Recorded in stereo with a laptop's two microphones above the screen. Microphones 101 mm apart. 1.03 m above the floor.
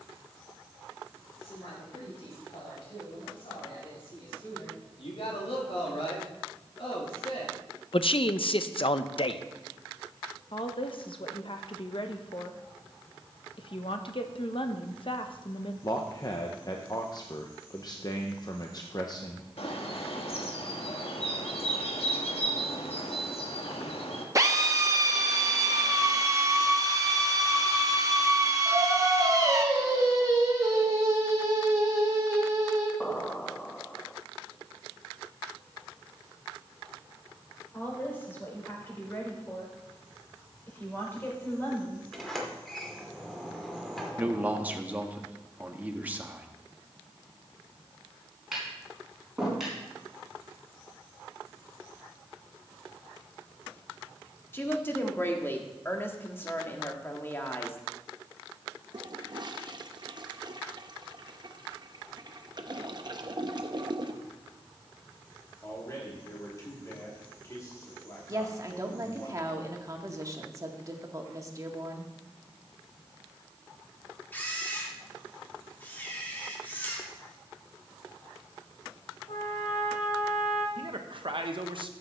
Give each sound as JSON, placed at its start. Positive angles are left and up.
{"t": 1.4, "sound": "a man speaking", "side_deg": 75, "distance_m": 4.0}
{"t": 5.0, "sound": "a man speaking", "side_deg": 65, "distance_m": 2.5}
{"t": 7.9, "sound": "a man speaking", "side_deg": 60, "distance_m": 0.5}
{"t": 10.5, "sound": "a woman speaking", "side_deg": 55, "distance_m": 0.9}
{"t": 15.8, "sound": "a man speaking", "side_deg": 40, "distance_m": 0.8}
{"t": 19.6, "sound": "a bird", "side_deg": 70, "distance_m": 1.5}
{"t": 24.4, "sound": "a drill", "side_deg": -35, "distance_m": 1.0}
{"t": 28.6, "sound": "singing", "side_deg": -35, "distance_m": 1.8}
{"t": 33.0, "sound": "an explosion", "side_deg": 15, "distance_m": 1.0}
{"t": 37.7, "sound": "a woman speaking", "side_deg": 20, "distance_m": 4.5}
{"t": 42.1, "sound": "a sliding door", "side_deg": 5, "distance_m": 2.0}
{"t": 44.2, "sound": "a man speaking", "side_deg": -15, "distance_m": 1.5}
{"t": 48.5, "sound": "tapping", "side_deg": -5, "distance_m": 4.0}
{"t": 54.5, "sound": "a woman speaking", "side_deg": 25, "distance_m": 1.8}
{"t": 58.9, "sound": "a toilet flushing", "side_deg": -45, "distance_m": 0.6}
{"t": 65.6, "sound": "a man speaking", "side_deg": 30, "distance_m": 3.0}
{"t": 68.3, "sound": "a woman speaking", "side_deg": -30, "distance_m": 1.8}
{"t": 74.3, "sound": "a camera shutter", "side_deg": 20, "distance_m": 3.0}
{"t": 79.3, "sound": "a trumpet", "side_deg": 75, "distance_m": 2.5}
{"t": 80.8, "sound": "a man speaking", "side_deg": -55, "distance_m": 1.0}